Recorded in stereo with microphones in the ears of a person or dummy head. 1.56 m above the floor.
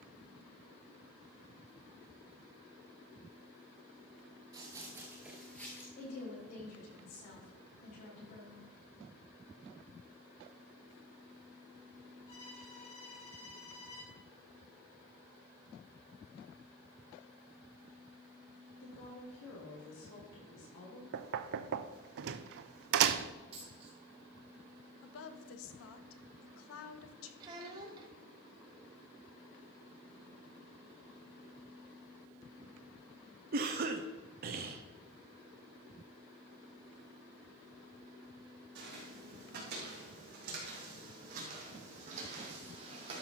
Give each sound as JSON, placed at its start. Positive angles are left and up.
{"t": 4.5, "sound": "running footsteps", "side_deg": -25, "distance_m": 1.9}
{"t": 6.0, "sound": "a woman speaking", "side_deg": 45, "distance_m": 5.5}
{"t": 12.3, "sound": "a violin", "side_deg": 35, "distance_m": 4.5}
{"t": 18.8, "sound": "a woman speaking", "side_deg": 80, "distance_m": 3.5}
{"t": 21.1, "sound": "knocking", "side_deg": -65, "distance_m": 0.6}
{"t": 23.5, "sound": "a dropped coin", "side_deg": -35, "distance_m": 5.0}
{"t": 25.0, "sound": "a woman speaking", "side_deg": 75, "distance_m": 1.3}
{"t": 27.4, "sound": "a child speaking", "side_deg": -25, "distance_m": 2.5}
{"t": 33.5, "sound": "a cough", "side_deg": -55, "distance_m": 0.8}
{"t": 38.8, "sound": "footsteps", "side_deg": -60, "distance_m": 4.5}